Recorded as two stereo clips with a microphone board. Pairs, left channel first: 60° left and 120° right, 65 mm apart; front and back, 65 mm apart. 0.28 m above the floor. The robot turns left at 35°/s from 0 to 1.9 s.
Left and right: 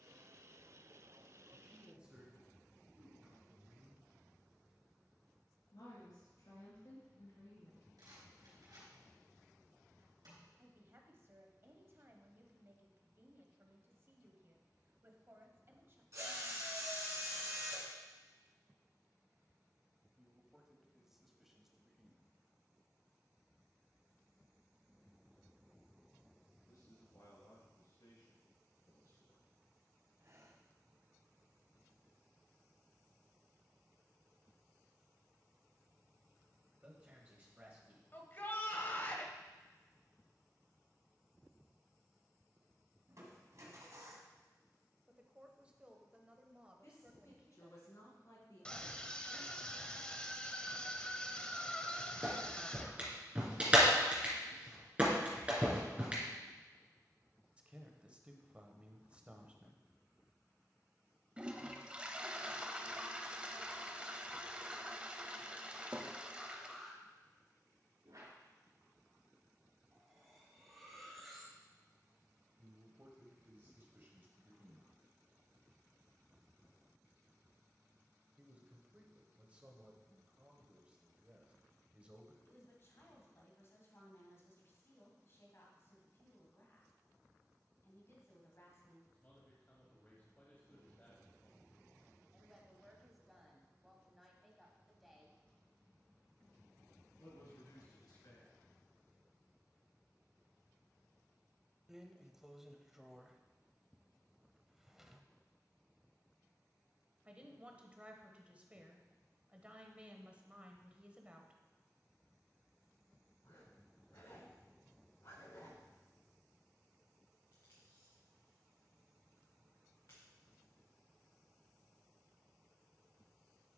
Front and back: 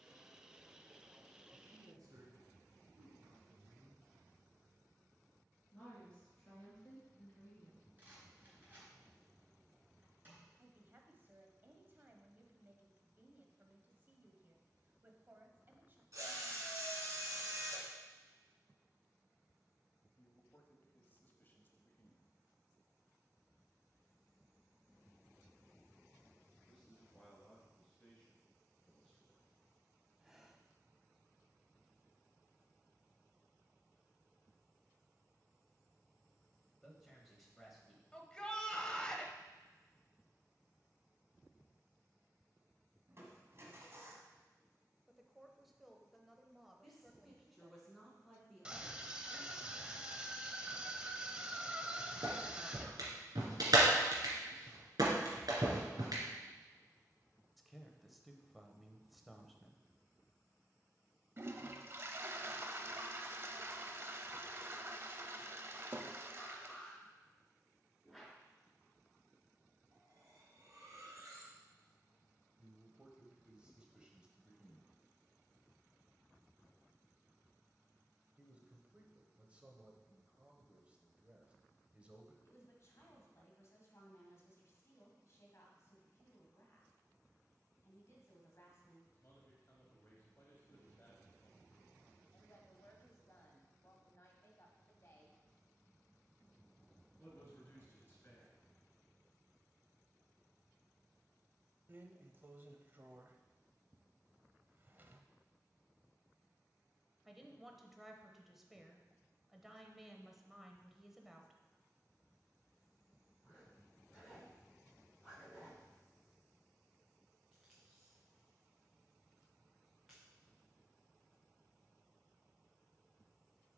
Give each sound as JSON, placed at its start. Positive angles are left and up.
{"t": 1.5, "sound": "a man speaking", "azimuth_deg": -175, "distance_m": 2.5}
{"t": 5.7, "sound": "a woman speaking", "azimuth_deg": 70, "distance_m": 3.0}
{"t": 8.0, "sound": "a rattle", "azimuth_deg": -120, "distance_m": 4.0}
{"t": 10.6, "sound": "a woman speaking", "azimuth_deg": -140, "distance_m": 1.1}
{"t": 16.1, "sound": "a drill", "azimuth_deg": -150, "distance_m": 2.5}
{"t": 20.2, "sound": "a man speaking", "azimuth_deg": -35, "distance_m": 1.2}
{"t": 26.7, "sound": "a man speaking", "azimuth_deg": 80, "distance_m": 3.5}
{"t": 30.2, "sound": "breathing", "azimuth_deg": -95, "distance_m": 0.9}
{"t": 36.8, "sound": "a man speaking", "azimuth_deg": -85, "distance_m": 1.3}
{"t": 38.1, "sound": "a shout", "azimuth_deg": 65, "distance_m": 1.1}
{"t": 43.1, "sound": "crushing", "azimuth_deg": -140, "distance_m": 1.5}
{"t": 45.1, "sound": "a woman speaking", "azimuth_deg": -95, "distance_m": 0.9}
{"t": 46.8, "sound": "a woman speaking", "azimuth_deg": 90, "distance_m": 3.0}
{"t": 48.6, "sound": "a scream", "azimuth_deg": 120, "distance_m": 1.0}
{"t": 52.2, "sound": "a clap", "azimuth_deg": 170, "distance_m": 2.5}
{"t": 57.5, "sound": "a man speaking", "azimuth_deg": -90, "distance_m": 0.9}
{"t": 61.4, "sound": "a toilet flushing", "azimuth_deg": 180, "distance_m": 0.7}
{"t": 66.4, "sound": "an alarm", "azimuth_deg": -20, "distance_m": 2.0}
{"t": 68.0, "sound": "a whoosh", "azimuth_deg": -95, "distance_m": 2.0}
{"t": 69.9, "sound": "cutlery clinking", "azimuth_deg": 150, "distance_m": 2.5}
{"t": 72.6, "sound": "a man speaking", "azimuth_deg": -120, "distance_m": 1.0}
{"t": 78.4, "sound": "a man speaking", "azimuth_deg": -145, "distance_m": 1.2}
{"t": 82.4, "sound": "a woman speaking", "azimuth_deg": 30, "distance_m": 2.5}
{"t": 89.1, "sound": "a man speaking", "azimuth_deg": 20, "distance_m": 1.5}
{"t": 92.3, "sound": "a woman speaking", "azimuth_deg": -30, "distance_m": 1.3}
{"t": 97.2, "sound": "a man speaking", "azimuth_deg": 55, "distance_m": 4.0}
{"t": 101.9, "sound": "a drawer", "azimuth_deg": 160, "distance_m": 0.7}
{"t": 107.2, "sound": "a woman speaking", "azimuth_deg": -100, "distance_m": 1.0}
{"t": 113.4, "sound": "a zipper", "azimuth_deg": 90, "distance_m": 4.0}
{"t": 117.5, "sound": "tape being pulled", "azimuth_deg": 95, "distance_m": 4.0}